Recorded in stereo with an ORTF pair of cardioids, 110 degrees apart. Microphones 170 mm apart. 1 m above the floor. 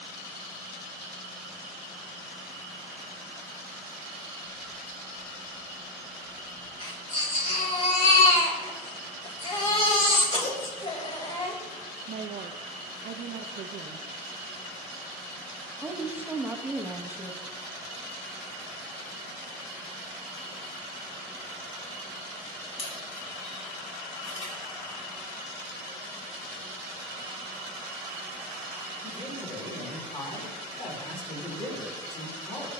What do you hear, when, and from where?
4.4 s a bird: 55° left, 1.9 m
6.8 s a baby crying: 35° left, 1.8 m
12.1 s a woman speaking: 55° right, 0.5 m
15.8 s a woman speaking: 10° right, 0.9 m
22.8 s a camera shutter: 45° left, 3.5 m
29.0 s a man speaking: 30° left, 3 m